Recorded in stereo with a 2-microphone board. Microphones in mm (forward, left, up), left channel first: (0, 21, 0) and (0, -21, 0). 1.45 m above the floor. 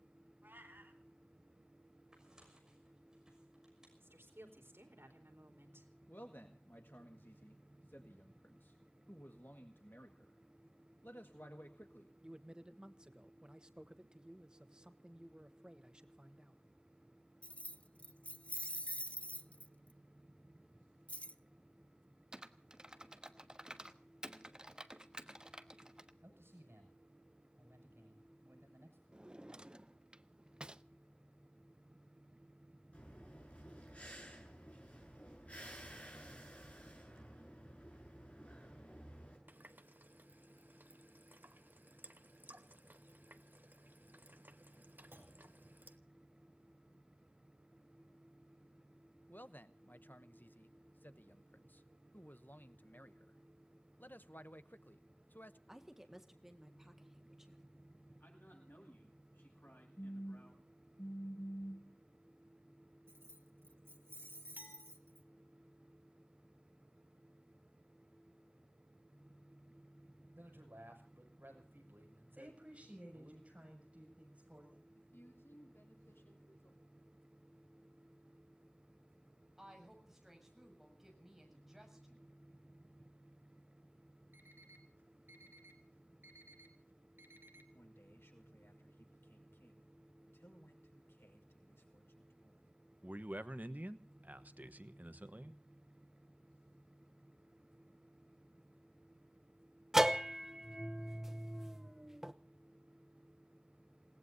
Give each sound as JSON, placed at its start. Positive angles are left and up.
{"t": 0.4, "sound": "a cat meowing", "side_deg": -65, "distance_m": 3.5}
{"t": 2.1, "sound": "tearing paper", "side_deg": -15, "distance_m": 6.0}
{"t": 4.0, "sound": "a woman speaking", "side_deg": -85, "distance_m": 4.0}
{"t": 6.1, "sound": "a man speaking", "side_deg": 60, "distance_m": 1.7}
{"t": 12.2, "sound": "a man speaking", "side_deg": -20, "distance_m": 1.4}
{"t": 17.4, "sound": "keys jangling", "side_deg": 30, "distance_m": 0.6}
{"t": 22.3, "sound": "typing on a keyboard", "side_deg": -20, "distance_m": 1.2}
{"t": 26.2, "sound": "a man speaking", "side_deg": -90, "distance_m": 6.5}
{"t": 29.1, "sound": "a drawer", "side_deg": -25, "distance_m": 0.5}
{"t": 32.9, "sound": "breathing", "side_deg": 30, "distance_m": 9.5}
{"t": 39.5, "sound": "a running tap", "side_deg": -55, "distance_m": 1.0}
{"t": 45.1, "sound": "a clunk", "side_deg": -75, "distance_m": 3.5}
{"t": 49.3, "sound": "a man speaking", "side_deg": 50, "distance_m": 0.8}
{"t": 55.7, "sound": "a woman speaking", "side_deg": -10, "distance_m": 1.8}
{"t": 58.2, "sound": "a man speaking", "side_deg": 55, "distance_m": 10.0}
{"t": 60.0, "sound": "a phone buzzing", "side_deg": 85, "distance_m": 3.0}
{"t": 63.1, "sound": "keys jangling", "side_deg": -65, "distance_m": 1.7}
{"t": 64.6, "sound": "a clink", "side_deg": -45, "distance_m": 3.5}
{"t": 70.4, "sound": "a man speaking", "side_deg": -60, "distance_m": 7.0}
{"t": 72.4, "sound": "a woman speaking", "side_deg": -35, "distance_m": 7.0}
{"t": 75.0, "sound": "a woman speaking", "side_deg": 70, "distance_m": 3.0}
{"t": 79.6, "sound": "a woman speaking", "side_deg": -10, "distance_m": 7.0}
{"t": 84.3, "sound": "an alarm clock", "side_deg": -70, "distance_m": 3.0}
{"t": 87.7, "sound": "a man speaking", "side_deg": 85, "distance_m": 6.0}
{"t": 93.0, "sound": "a man speaking", "side_deg": -45, "distance_m": 1.1}
{"t": 99.9, "sound": "a bell", "side_deg": -10, "distance_m": 0.9}